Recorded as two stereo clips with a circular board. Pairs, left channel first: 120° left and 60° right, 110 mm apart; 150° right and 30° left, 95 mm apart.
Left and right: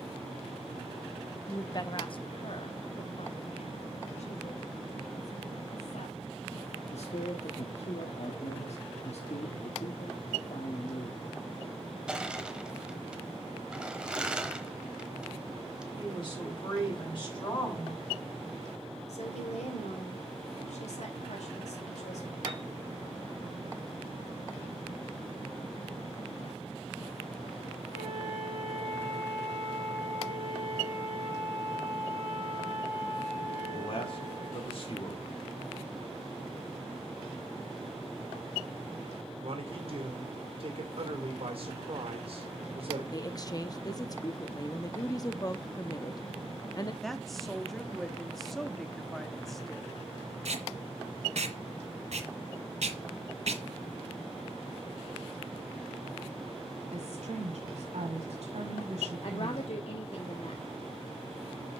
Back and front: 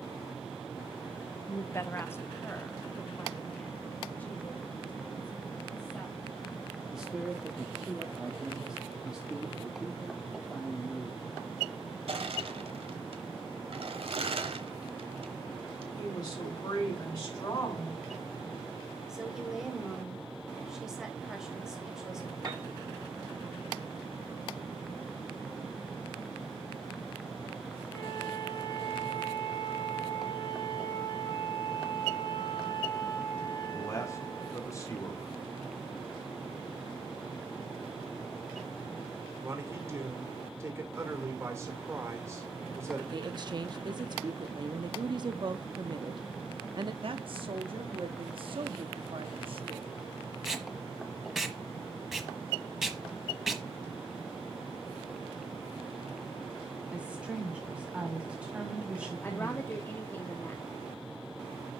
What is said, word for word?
You'd better ask her. He was so brave and strong. So he lay alone. She set pressures, which was last of the sewer. Running-Doom, taken utterly by surprise, was that they exchanged visits frequently when the duties of both permitted, and that that soldier who had been so dignified and still. As strange as I was determined we should. I'd rather do anything than that.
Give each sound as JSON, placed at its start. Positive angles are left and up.
{"t": 1.5, "sound": "a woman speaking", "azimuth_deg": 175, "distance_m": 0.6}
{"t": 6.9, "sound": "a man speaking", "azimuth_deg": 115, "distance_m": 1.3}
{"t": 12.1, "sound": "crushing", "azimuth_deg": 20, "distance_m": 1.2}
{"t": 15.9, "sound": "a woman speaking", "azimuth_deg": 165, "distance_m": 5.5}
{"t": 19.1, "sound": "a woman speaking", "azimuth_deg": 115, "distance_m": 3.5}
{"t": 22.4, "sound": "a piano", "azimuth_deg": -10, "distance_m": 3.0}
{"t": 27.9, "sound": "a flute", "azimuth_deg": 160, "distance_m": 5.0}
{"t": 33.7, "sound": "a man speaking", "azimuth_deg": 155, "distance_m": 2.0}
{"t": 39.4, "sound": "a man speaking", "azimuth_deg": -30, "distance_m": 2.5}
{"t": 43.1, "sound": "a woman speaking", "azimuth_deg": 65, "distance_m": 0.9}
{"t": 47.0, "sound": "a woman speaking", "azimuth_deg": 30, "distance_m": 1.2}
{"t": 50.5, "sound": "tape being pulled", "azimuth_deg": -55, "distance_m": 1.3}
{"t": 56.9, "sound": "a woman speaking", "azimuth_deg": -45, "distance_m": 2.0}
{"t": 59.2, "sound": "a woman speaking", "azimuth_deg": 145, "distance_m": 1.1}